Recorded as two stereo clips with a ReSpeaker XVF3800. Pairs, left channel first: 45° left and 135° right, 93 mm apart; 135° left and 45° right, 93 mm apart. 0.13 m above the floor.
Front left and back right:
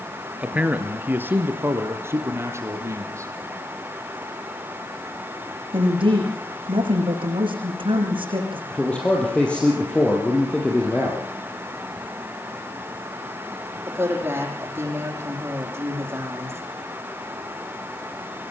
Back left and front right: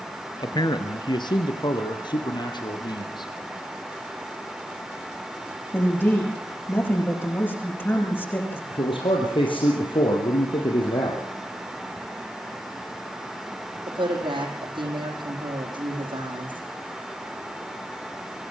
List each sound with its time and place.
0.4 s a man speaking: 150° left, 1.9 m; by 3.3 s 170° left, 4 m
5.7 s a man speaking: 160° right, 7 m
8.7 s a man speaking: 125° left, 4.5 m
13.9 s a woman speaking: 70° right, 6.5 m